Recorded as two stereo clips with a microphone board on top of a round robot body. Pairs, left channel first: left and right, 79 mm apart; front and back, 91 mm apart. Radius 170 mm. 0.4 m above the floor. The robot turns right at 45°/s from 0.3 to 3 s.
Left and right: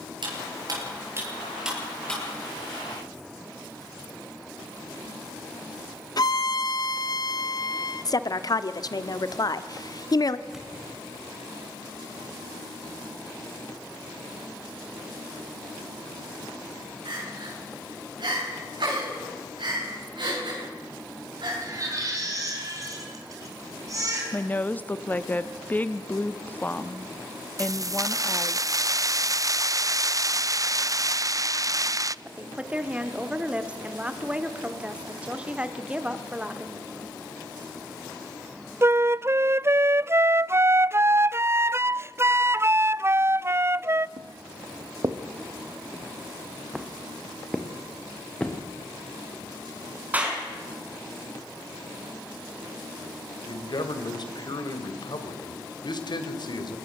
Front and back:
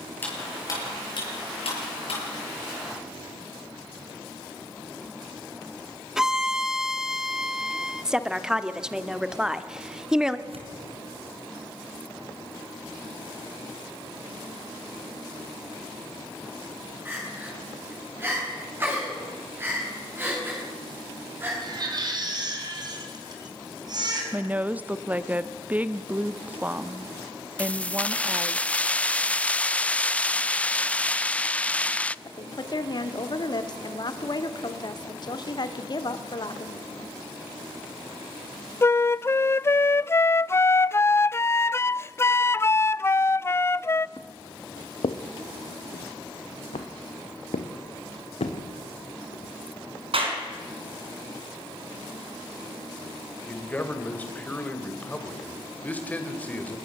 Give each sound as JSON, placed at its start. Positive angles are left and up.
{"t": 0.2, "sound": "cutlery clinking", "azimuth_deg": -70, "distance_m": 7.0}
{"t": 6.2, "sound": "a violin", "azimuth_deg": 95, "distance_m": 1.3}
{"t": 8.1, "sound": "a woman speaking", "azimuth_deg": 100, "distance_m": 1.2}
{"t": 10.5, "sound": "tearing paper", "azimuth_deg": -175, "distance_m": 4.5}
{"t": 17.1, "sound": "crying", "azimuth_deg": -115, "distance_m": 8.5}
{"t": 21.6, "sound": "a baby crying", "azimuth_deg": -135, "distance_m": 4.5}
{"t": 24.3, "sound": "a woman speaking", "azimuth_deg": 130, "distance_m": 0.9}
{"t": 27.6, "sound": "keys jangling", "azimuth_deg": -70, "distance_m": 0.5}
{"t": 32.2, "sound": "a woman speaking", "azimuth_deg": -20, "distance_m": 2.0}
{"t": 38.8, "sound": "a flute", "azimuth_deg": -50, "distance_m": 0.5}
{"t": 44.2, "sound": "footsteps", "azimuth_deg": -70, "distance_m": 1.2}
{"t": 50.1, "sound": "a clap", "azimuth_deg": -160, "distance_m": 5.5}
{"t": 53.5, "sound": "a man speaking", "azimuth_deg": 75, "distance_m": 2.5}